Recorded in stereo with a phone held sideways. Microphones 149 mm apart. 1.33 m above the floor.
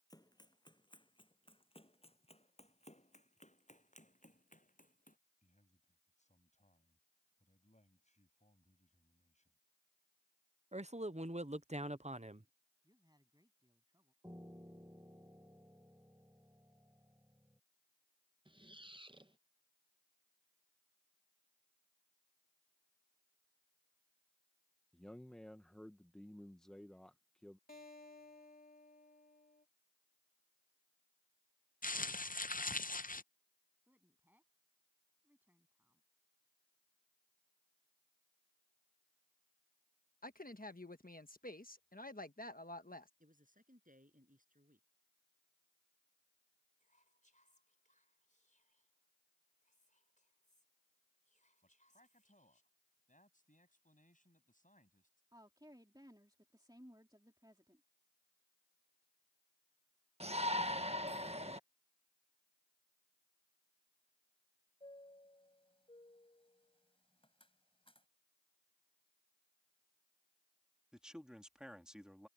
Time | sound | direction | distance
0.1 | running footsteps | 25° left (ahead or behind) | ?
5.4 | a man speaking | 50° left (ahead or behind) | ?
10.7 | a man speaking | 45° right (ahead or behind) | ?
12.8 | a man speaking | 25° right (ahead or behind) | ?
14.2 | a piano | 20° right (ahead or behind) | ?
18.4 | a squeak | 35° right (ahead or behind) | ?
24.9 | a man speaking | 5° left (ahead or behind) | ?
27.7 | a guitar | 80° left | ?
31.8 | crumpling | 65° left (ahead or behind) | ?
33.9 | a woman speaking | 10° right (ahead or behind) | ?
40.2 | a woman speaking | 70° left (ahead or behind) | ?
43.2 | a man speaking | 60° right (ahead or behind) | ?
46.8 | whispering | 55° left (ahead or behind) | ?
51.6 | a man speaking | 60° left (ahead or behind) | ?
55.3 | a woman speaking | 25° right (ahead or behind) | ?
60.2 | a shout | 45° right (ahead or behind) | ?
64.8 | a chime | 35° left (ahead or behind) | ?
70.9 | a man speaking | 5° right (ahead or behind) | ?